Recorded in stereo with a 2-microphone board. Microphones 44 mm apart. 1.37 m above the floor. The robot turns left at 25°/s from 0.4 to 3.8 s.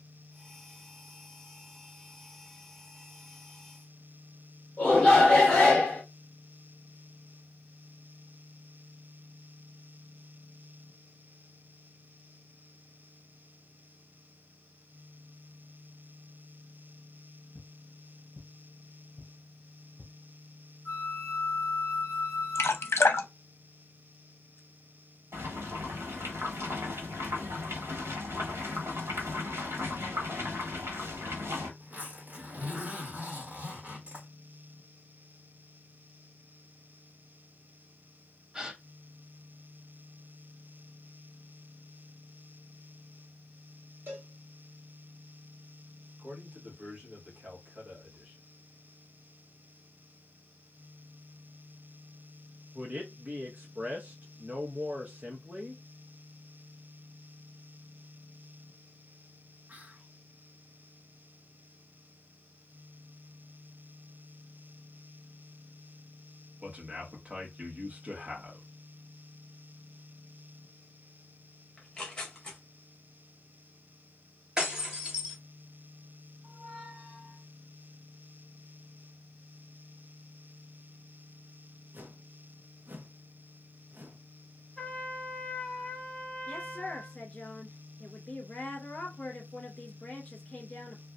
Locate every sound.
4.8 s a shout: 15° left (ahead or behind), 1.2 m
17.6 s footsteps: 20° left (ahead or behind), 2 m; by 20.1 s 10° left (ahead or behind), 1.3 m
20.9 s a flute: 10° left (ahead or behind), 2 m
22.6 s dripping: 80° left, 0.6 m
25.3 s boiling: 85° right, 1.5 m
31.8 s a zipper: 35° right (ahead or behind), 1.8 m
38.5 s a gasp: 15° right (ahead or behind), 0.6 m
44.1 s a cowbell: 55° right (ahead or behind), 1.3 m
46.2 s a man speaking: 30° right (ahead or behind), 1.9 m
52.8 s a man speaking: 40° right (ahead or behind), 0.6 m
59.7 s whispering: 40° right (ahead or behind), 1.0 m
66.6 s a man speaking: 30° right (ahead or behind), 1.4 m
71.8 s tearing paper: 15° left (ahead or behind), 1.5 m
74.6 s breaking glass: 15° right (ahead or behind), 2.5 m
76.4 s a squeak: 20° right (ahead or behind), 1.8 m
81.9 s a whoosh: 45° right (ahead or behind), 0.8 m
84.8 s a trumpet: 5° left (ahead or behind), 1.4 m
86.5 s a woman speaking: 35° left (ahead or behind), 1.7 m